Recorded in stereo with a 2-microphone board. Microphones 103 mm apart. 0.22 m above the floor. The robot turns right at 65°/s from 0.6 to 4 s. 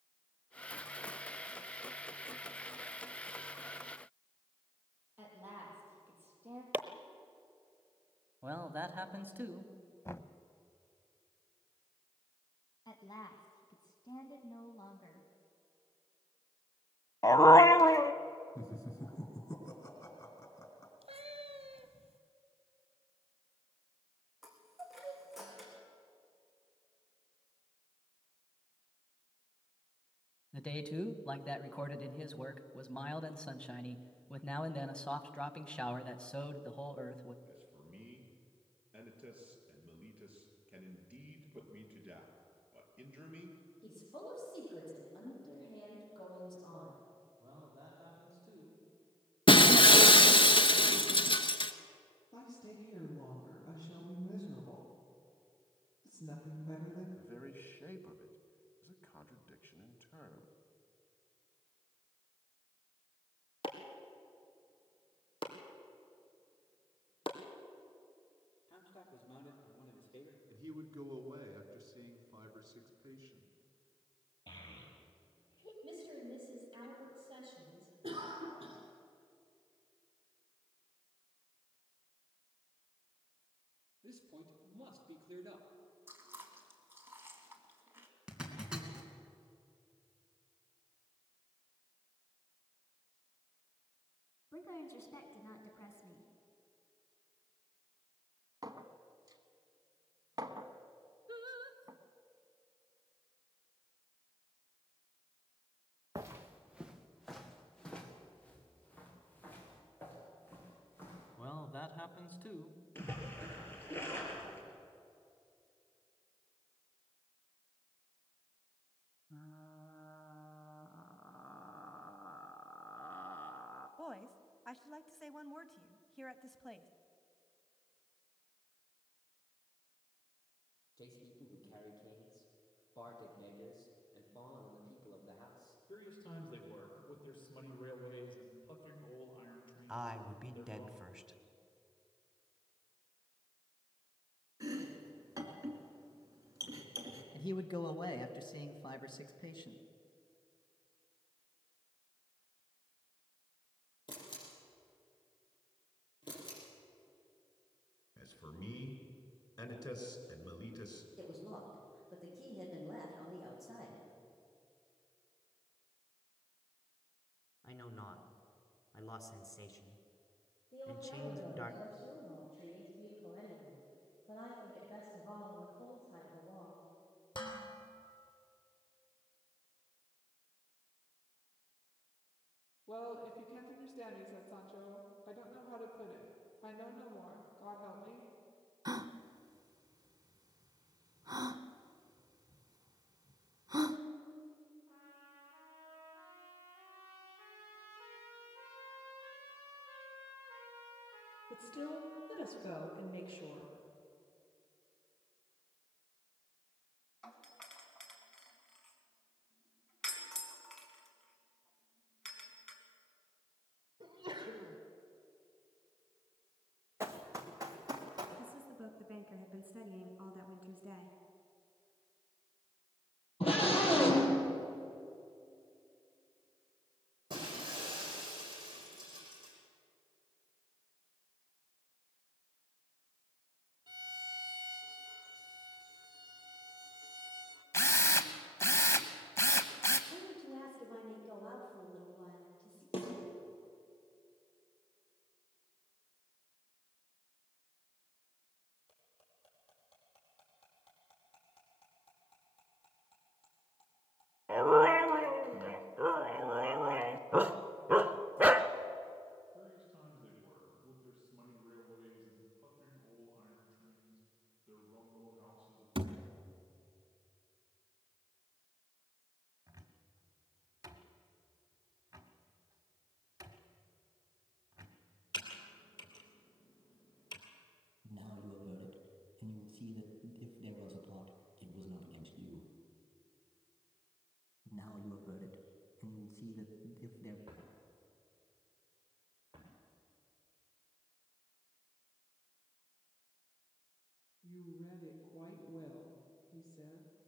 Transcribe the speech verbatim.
At last, he could stand. Well, that happens too. At last, he could stand it no longer. The day, too, like that recorded in his work, was mild and sunshiny, with now and then a soft dropping shower that sowed the whole earth with. As for me, Anytus and Meletus can indeed put me to death, but injure me? He's full of secrets and underhand goings on. Well, that happens too. If I stay here longer, I shall be miserable. It's nothing better than... The very shape of it is a contradiction in terms. Comstock was mounted on one of his favorite... And he would go away after seeing five or six patients. Mister and Missus Albert Sessions... This point must be cleared up. Brinklayer's respect did not depress me. Well, that happens too. Boys, I should like to say one word to you, here at this place. Chase people who carry canes, bardic beggars, and fawn on the people of the house. Curious times they were, with their smutty railways and puffing old iron trains. I would be dead first. And he would go away after seeing five or six patients. As for me, Anytus and Meletus... It was locked, but the key had been left on the outside. I know not. I lost sensation. And chains of darkness. Are so long treating to people anyway, but I think it best of all on the cold side of the wall. Well, if you can't understand me, said Sancho, I don't know how to put it. I know no more. God help me. But still, let us go and make sure. The banker had been studying all that winter's day. Now you have heard it, and you will see that if there was a plot, it was not against you. Now you have heard it, and you will see that if there... You read it quite well, he said.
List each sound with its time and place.
5.2 s a woman speaking: 20° right (ahead or behind), 7 m
6.7 s chopping: 20° right (ahead or behind), 0.9 m
8.4 s a man speaking: 20° right (ahead or behind), 1.2 m
10.1 s knocking: 25° left (ahead or behind), 0.7 m
12.8 s a woman speaking: 40° left (ahead or behind), 1.4 m
17.2 s a dog barking: 35° left (ahead or behind), 0.6 m
18.6 s laughter: 35° left (ahead or behind), 3.5 m
21.0 s a cat meowing: 75° right (ahead or behind), 1.2 m
24.4 s a chime: centre (ahead or behind), 4 m
30.5 s a man speaking: 10° left (ahead or behind), 1.1 m
37.5 s a man speaking: 15° right (ahead or behind), 4 m
43.8 s a woman speaking: 50° left (ahead or behind), 7.5 m
47.4 s a man speaking: 30° right (ahead or behind), 9 m
49.5 s breaking glass: 55° left (ahead or behind), 1.1 m
52.3 s a woman speaking: 40° left (ahead or behind), 5.5 m
57.2 s a man speaking: 20° left (ahead or behind), 1.5 m
63.6 s chopping: 55° left (ahead or behind), 2.5 m
68.7 s a man speaking: 60° left (ahead or behind), 5.5 m
70.5 s a man speaking: 35° right (ahead or behind), 2.5 m
74.5 s a child speaking: 50° left (ahead or behind), 5 m
75.8 s a woman speaking: 50° right (ahead or behind), 8.5 m
78.0 s a cough: 45° right (ahead or behind), 2.5 m
84.0 s a man speaking: 35° right (ahead or behind), 3.5 m
86.1 s chewing: 25° right (ahead or behind), 2 m
88.3 s a zipper: 10° right (ahead or behind), 3 m
94.5 s a woman speaking: 25° left (ahead or behind), 2.5 m
98.6 s a clink: 40° right (ahead or behind), 1.1 m
101.3 s singing: 45° right (ahead or behind), 1.0 m
106.2 s footsteps: 35° right (ahead or behind), 1.5 m; by 111.3 s 20° left (ahead or behind), 8.5 m
111.4 s a man speaking: 15° left (ahead or behind), 1.3 m
113.0 s a splash: 20° left (ahead or behind), 4.5 m
119.3 s frying: 20° left (ahead or behind), 1.3 m
124.0 s a woman speaking: centre (ahead or behind), 1.0 m
131.0 s a man speaking: 40° left (ahead or behind), 5.5 m
135.9 s a man speaking: 55° left (ahead or behind), 4.5 m
139.9 s a man speaking: 5° right (ahead or behind), 1.6 m
144.6 s chopping: 35° right (ahead or behind), 2.5 m
147.3 s a man speaking: 45° left (ahead or behind), 1.5 m
154.1 s a camera shutter: 45° left (ahead or behind), 7 m
158.2 s a man speaking: 40° left (ahead or behind), 3 m
161.2 s a woman speaking: 5° right (ahead or behind), 9.5 m
167.6 s a man speaking: 35° left (ahead or behind), 2 m
170.7 s a woman speaking: 70° left (ahead or behind), 10 m
177.3 s dishes clattering: 50° left (ahead or behind), 3 m
182.9 s a woman speaking: 80° left, 6.5 m
188.8 s a gasp: 40° right (ahead or behind), 0.9 m
194.9 s a trumpet: 20° right (ahead or behind), 7.5 m
201.5 s a woman speaking: 60° left (ahead or behind), 5 m
207.2 s a doorbell: 5° left (ahead or behind), 3 m
214.0 s a sneeze: 45° right (ahead or behind), 1.4 m
217.0 s running footsteps: 25° right (ahead or behind), 2.5 m; by 218.3 s 40° right (ahead or behind), 4 m
218.4 s a woman speaking: 20° right (ahead or behind), 2.5 m
223.4 s a scream: 65° left (ahead or behind), 6 m
227.3 s breaking glass: 50° right (ahead or behind), 5.5 m
233.9 s a violin: 45° right (ahead or behind), 1.3 m
237.7 s a drill: 25° left (ahead or behind), 1.2 m
240.1 s a woman speaking: 10° left (ahead or behind), 8 m
242.9 s a snare drum: 60° left (ahead or behind), 4.5 m
248.9 s cutlery clinking: 75° left (ahead or behind), 5 m
254.5 s a dog barking: 15° right (ahead or behind), 0.9 m
259.5 s a man speaking: 10° right (ahead or behind), 7 m
265.9 s a thud: 55° right (ahead or behind), 1.0 m
269.7 s a cupboard door: 35° right (ahead or behind), 1.4 m
275.3 s typing on a keyboard: 45° left (ahead or behind), 2.5 m
278.0 s a man speaking: 55° right (ahead or behind), 4 m
284.6 s a man speaking: 25° left (ahead or behind), 1.9 m
287.5 s a drawer: 45° right (ahead or behind), 6 m
294.4 s a woman speaking: 40° left (ahead or behind), 4.5 m